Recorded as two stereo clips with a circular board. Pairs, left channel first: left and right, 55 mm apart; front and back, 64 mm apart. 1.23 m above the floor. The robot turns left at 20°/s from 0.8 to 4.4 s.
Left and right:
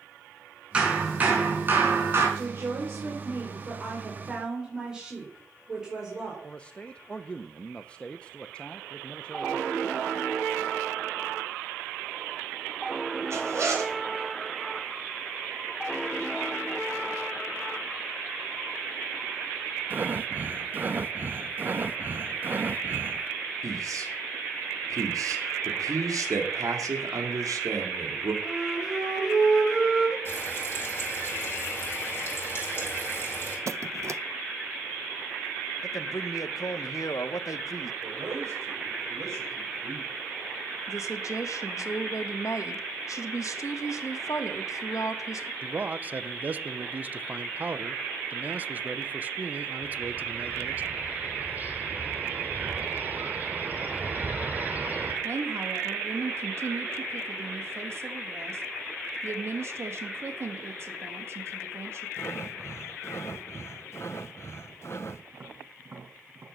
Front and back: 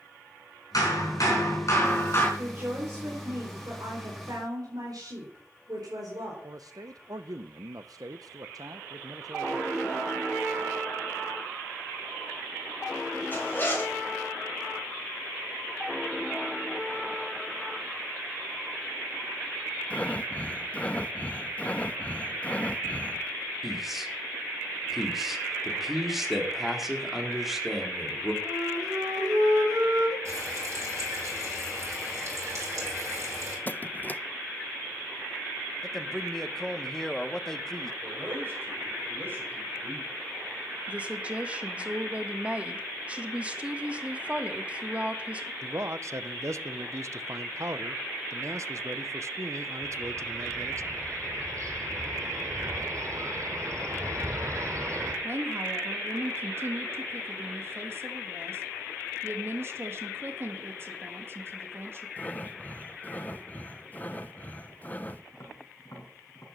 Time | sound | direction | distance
0.7 | hammering | 20° right | 5 m
2.4 | a woman speaking | 130° right | 4.5 m
6.4 | a man speaking | 160° left | 0.7 m
13.3 | a zipper | 60° right | 5.5 m
19.9 | breathing | 60° right | 0.6 m
23.6 | a man speaking | 90° right | 2.5 m
28.4 | a flute | 170° right | 8.5 m
30.2 | frying | 140° left | 5.5 m
33.7 | a squeak | 60° right | 0.5 m
35.8 | a man speaking | 85° left | 1.0 m
38.0 | a man speaking | 120° right | 5.5 m
40.9 | a woman speaking | 110° left | 1.7 m
45.6 | a man speaking | 145° right | 0.7 m
49.8 | a bird | 145° right | 2.0 m
55.2 | a woman speaking | 130° right | 2.0 m
62.2 | breathing | 60° left | 1.0 m
65.3 | tapping | 45° right | 4 m